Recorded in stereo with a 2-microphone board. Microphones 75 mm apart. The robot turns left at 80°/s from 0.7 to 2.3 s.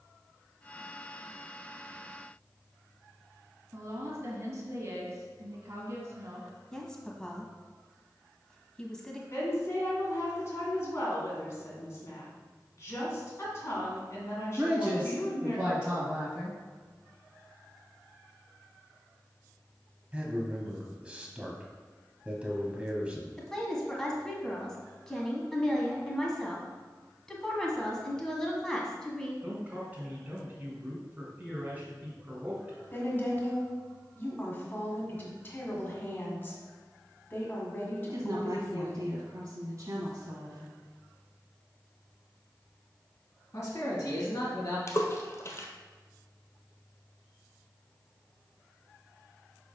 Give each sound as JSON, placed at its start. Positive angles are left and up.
{"t": 3.7, "sound": "a woman speaking", "side_deg": -40, "distance_m": 2.0}
{"t": 6.7, "sound": "a woman speaking", "side_deg": 10, "distance_m": 1.1}
{"t": 9.3, "sound": "a woman speaking", "side_deg": 35, "distance_m": 2.5}
{"t": 14.6, "sound": "a man speaking", "side_deg": -10, "distance_m": 1.7}
{"t": 20.1, "sound": "a man speaking", "side_deg": -15, "distance_m": 1.3}
{"t": 23.4, "sound": "a woman speaking", "side_deg": 5, "distance_m": 1.6}
{"t": 29.4, "sound": "a man speaking", "side_deg": -20, "distance_m": 2.0}
{"t": 32.9, "sound": "a woman speaking", "side_deg": 25, "distance_m": 1.6}
{"t": 38.0, "sound": "a woman speaking", "side_deg": -40, "distance_m": 1.4}
{"t": 43.5, "sound": "a man speaking", "side_deg": 35, "distance_m": 2.0}
{"t": 44.9, "sound": "a splash", "side_deg": 35, "distance_m": 1.3}